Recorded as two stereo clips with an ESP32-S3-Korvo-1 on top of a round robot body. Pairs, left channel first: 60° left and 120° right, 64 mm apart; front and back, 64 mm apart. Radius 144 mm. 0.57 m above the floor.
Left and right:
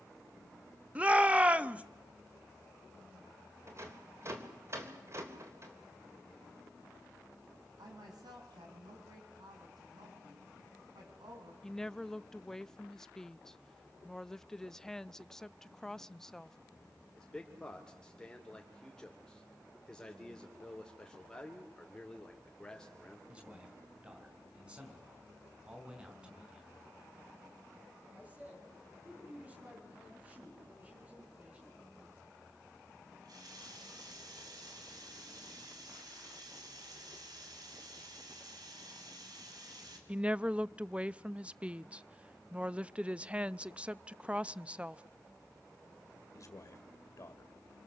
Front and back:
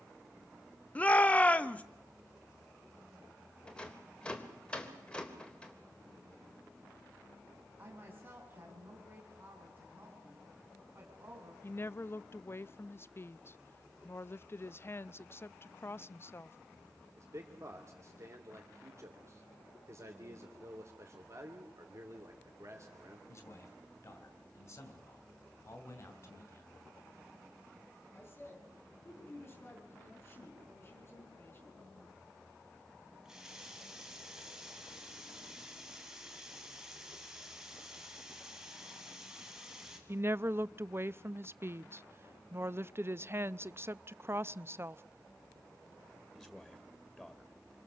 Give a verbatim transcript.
Loose! I myself had no great power to help him, but oh... He never looked away from his beads, nor lifted his hands except to cross himself. His big thoughts stand like huge oaks. His ideas of no especial value are merely like the grass around him. This way, Donna, and some of them all went out to meet him. I said, who do you describe the kind of sheep which is in possession of you? He never looked away from his beads, nor lifted his hands except to cross himself. His wife, daughter,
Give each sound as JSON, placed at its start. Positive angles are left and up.
{"t": 0.9, "sound": "a shout", "azimuth_deg": -60, "distance_m": 1.5}
{"t": 3.7, "sound": "a rattle", "azimuth_deg": -75, "distance_m": 3.5}
{"t": 7.8, "sound": "a woman speaking", "azimuth_deg": -125, "distance_m": 6.0}
{"t": 11.6, "sound": "a woman speaking", "azimuth_deg": -20, "distance_m": 0.8}
{"t": 17.2, "sound": "a man speaking", "azimuth_deg": 140, "distance_m": 2.5}
{"t": 23.3, "sound": "a man speaking", "azimuth_deg": -50, "distance_m": 4.5}
{"t": 28.1, "sound": "a man speaking", "azimuth_deg": -55, "distance_m": 10.0}
{"t": 33.2, "sound": "a running tap", "azimuth_deg": -100, "distance_m": 4.0}
{"t": 40.1, "sound": "a woman speaking", "azimuth_deg": 180, "distance_m": 0.7}
{"t": 46.3, "sound": "a man speaking", "azimuth_deg": 90, "distance_m": 1.9}